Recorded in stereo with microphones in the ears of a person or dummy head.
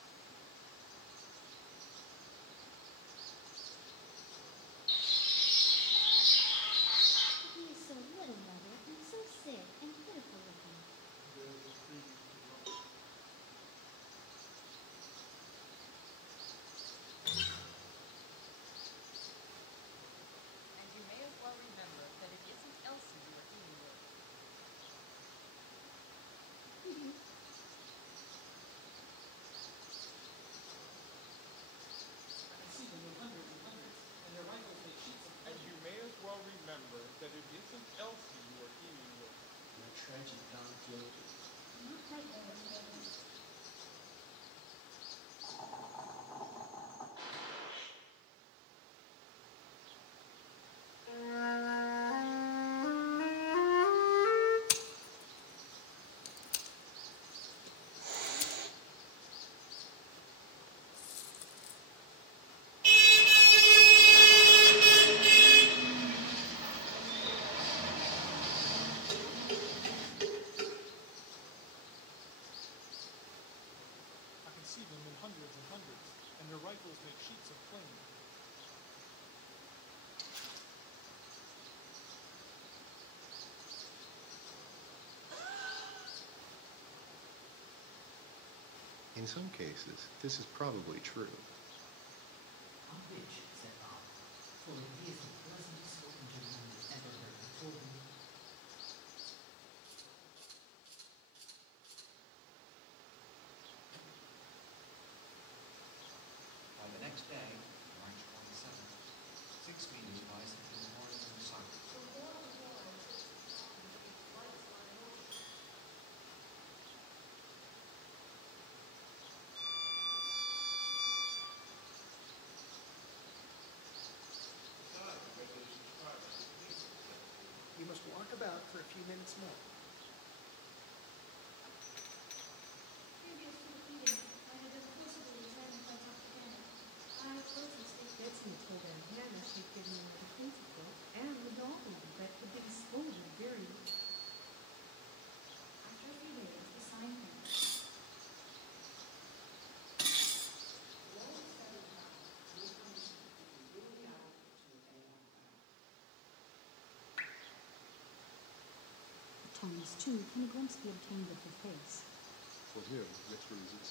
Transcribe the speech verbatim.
Remember that it isn't Elsie you are dealing with. You're tragic, Don Quixote. Not quite Elsie. See them in hundreds and hundreds, and their rifles make sheets of flame. In some cases, this is probably true. On which, said Bob, for he is the pleasantest spoken gentleman that ever heard me told me. The next day, March twenty-seventh, six meters bicycled in the morning from the sun. You must walk about for a few minutes more. Betsy told Aunt Hannah she'd given them the principal and the dolly that had been scolded very much. After a few days, the sign came. Thomas, too, can a glimpse be obtained of her face? For him, yes, reasons.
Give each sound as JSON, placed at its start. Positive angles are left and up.
{"t": 4.9, "sound": "a bird", "side_deg": 5, "distance_m": 3.0}
{"t": 7.4, "sound": "a woman speaking", "side_deg": 20, "distance_m": 0.9}
{"t": 11.2, "sound": "a woman speaking", "side_deg": 5, "distance_m": 4.0}
{"t": 12.7, "sound": "a cowbell", "side_deg": -30, "distance_m": 0.8}
{"t": 17.2, "sound": "a guitar", "side_deg": 45, "distance_m": 1.2}
{"t": 20.8, "sound": "a woman speaking", "side_deg": 65, "distance_m": 1.0}
{"t": 26.8, "sound": "laughter", "side_deg": 65, "distance_m": 0.5}
{"t": 32.5, "sound": "a man speaking", "side_deg": -25, "distance_m": 3.0}
{"t": 35.5, "sound": "a woman speaking", "side_deg": 0, "distance_m": 1.2}
{"t": 39.7, "sound": "a man speaking", "side_deg": -20, "distance_m": 2.5}
{"t": 41.7, "sound": "a woman speaking", "side_deg": -20, "distance_m": 3.0}
{"t": 45.4, "sound": "boiling", "side_deg": -10, "distance_m": 3.0}
{"t": 47.2, "sound": "a gunshot", "side_deg": -25, "distance_m": 3.0}
{"t": 51.1, "sound": "a flute", "side_deg": 70, "distance_m": 0.8}
{"t": 54.7, "sound": "scissors", "side_deg": 45, "distance_m": 0.6}
{"t": 57.7, "sound": "a hiss", "side_deg": -55, "distance_m": 0.7}
{"t": 60.9, "sound": "a dropped coin", "side_deg": 50, "distance_m": 1.2}
{"t": 62.8, "sound": "a car horn", "side_deg": -40, "distance_m": 3.0}
{"t": 69.1, "sound": "dishes clattering", "side_deg": -50, "distance_m": 5.0}
{"t": 74.5, "sound": "a man speaking", "side_deg": 15, "distance_m": 0.7}
{"t": 80.2, "sound": "crumpling", "side_deg": -25, "distance_m": 1.7}
{"t": 85.3, "sound": "a gasp", "side_deg": -75, "distance_m": 1.0}
{"t": 89.2, "sound": "a man speaking", "side_deg": -65, "distance_m": 0.5}
{"t": 92.9, "sound": "a man speaking", "side_deg": -65, "distance_m": 2.5}
{"t": 99.8, "sound": "a camera shutter", "side_deg": -85, "distance_m": 5.5}
{"t": 103.9, "sound": "a microwave", "side_deg": -65, "distance_m": 6.0}
{"t": 106.8, "sound": "a man speaking", "side_deg": -35, "distance_m": 3.5}
{"t": 111.9, "sound": "a woman speaking", "side_deg": -10, "distance_m": 5.5}
{"t": 115.3, "sound": "a bell", "side_deg": -40, "distance_m": 2.5}
{"t": 119.5, "sound": "a violin", "side_deg": -30, "distance_m": 2.5}
{"t": 124.8, "sound": "a man speaking", "side_deg": -45, "distance_m": 6.0}
{"t": 127.8, "sound": "a man speaking", "side_deg": 45, "distance_m": 1.0}
{"t": 131.6, "sound": "a doorbell", "side_deg": 5, "distance_m": 1.2}
{"t": 133.2, "sound": "a woman speaking", "side_deg": -55, "distance_m": 7.5}
{"t": 138.2, "sound": "a woman speaking", "side_deg": -70, "distance_m": 1.1}
{"t": 143.9, "sound": "a bicycle bell", "side_deg": -65, "distance_m": 6.0}
{"t": 145.8, "sound": "a woman speaking", "side_deg": -70, "distance_m": 4.5}
{"t": 147.4, "sound": "dishes clattering", "side_deg": -25, "distance_m": 0.8}
{"t": 151.1, "sound": "a woman speaking", "side_deg": -50, "distance_m": 4.5}
{"t": 157.2, "sound": "dripping", "side_deg": 20, "distance_m": 1.6}
{"t": 159.4, "sound": "a woman speaking", "side_deg": 60, "distance_m": 0.5}
{"t": 162.7, "sound": "a man speaking", "side_deg": 55, "distance_m": 0.5}